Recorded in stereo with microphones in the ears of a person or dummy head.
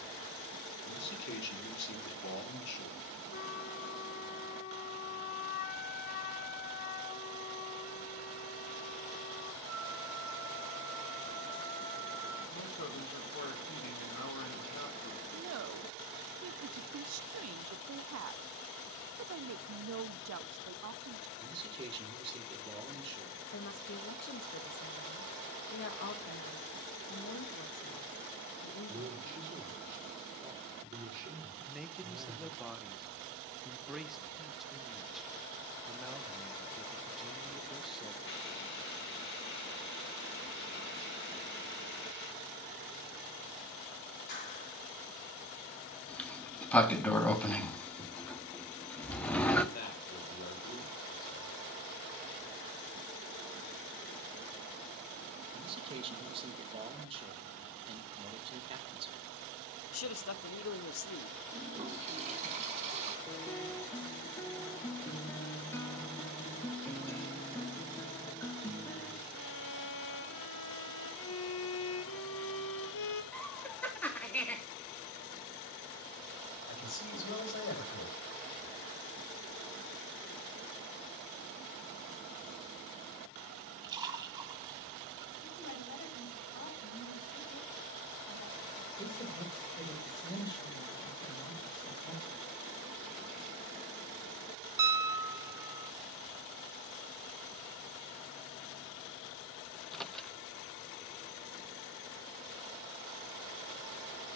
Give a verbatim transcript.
On this occasion you received a ball on the shoulder. Most of them require feeding, and now we're in the cat food. No, it would have been strange if they had. But I make no doubt they often do. On this occasion you received a ball on the shoulder. There must be reasons for this, madam. We are all criminals, and one once more. Nakedness of their bodies, embraced in tunics, amalgamated with the virginity of their souls. Pocket door opening. That will be our group. On this occasion, he received a ball on the shoulder and promoted to the captaincy. You should have stuck the needle in your sleeve. I can see as well as I ever could. You can write a letter to Missus Clark and he can take it. He has to say. Case of books stated the same shortage of the month of September.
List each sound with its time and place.
0.8 s a man speaking: 65° left (ahead or behind), 3.5 m
3.3 s a flute: 55° left (ahead or behind), 1.0 m
9.6 s a flute: 80° left, 7.5 m
12.5 s a man speaking: 55° left (ahead or behind), 2.5 m
15.3 s a woman speaking: 80° right, 0.6 m
21.4 s a man speaking: 25° right (ahead or behind), 5 m
23.5 s a woman speaking: 55° left (ahead or behind), 1.6 m
28.9 s a man speaking: 25° right (ahead or behind), 4 m
31.6 s a man speaking: centre (ahead or behind), 1.1 m
38.2 s a hiss: 55° left (ahead or behind), 3 m
44.3 s a clap: 60° left (ahead or behind), 9.5 m
46.1 s a sliding door: 5° left (ahead or behind), 1.5 m
49.7 s a man speaking: 55° left (ahead or behind), 4.5 m
55.5 s a man speaking: 30° right (ahead or behind), 2.5 m
59.9 s a man speaking: 75° left (ahead or behind), 0.9 m
61.5 s a toilet flushing: 35° right (ahead or behind), 4 m
63.3 s a guitar: 15° left (ahead or behind), 1.3 m
69.3 s a violin: 75° left (ahead or behind), 8.5 m
73.3 s laughter: 10° left (ahead or behind), 2.5 m
76.7 s a man speaking: 70° left (ahead or behind), 9 m
83.8 s a splash: 20° right (ahead or behind), 2.5 m
85.4 s a woman speaking: 75° left (ahead or behind), 8 m
89.0 s a woman speaking: 25° left (ahead or behind), 3 m
94.8 s a piano: 15° right (ahead or behind), 0.6 m
99.7 s a microwave: 5° left (ahead or behind), 0.6 m